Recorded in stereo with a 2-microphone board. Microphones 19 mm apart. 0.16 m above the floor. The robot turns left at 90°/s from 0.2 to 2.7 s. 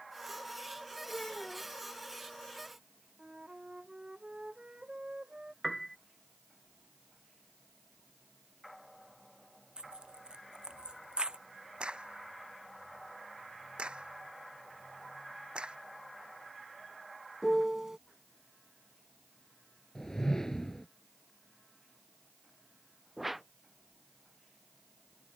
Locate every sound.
1.1 s a child speaking: 50° left; by 1.7 s 5° right
3.2 s a flute: 60° right (ahead or behind)
5.6 s a piano: 5° left (ahead or behind)
9.8 s tearing paper: 55° right (ahead or behind)
11.8 s a crack: 75° right (ahead or behind)
17.4 s a piano: 30° right (ahead or behind)
19.9 s a whoosh: 30° left (ahead or behind)
23.2 s a whoosh: 10° right (ahead or behind)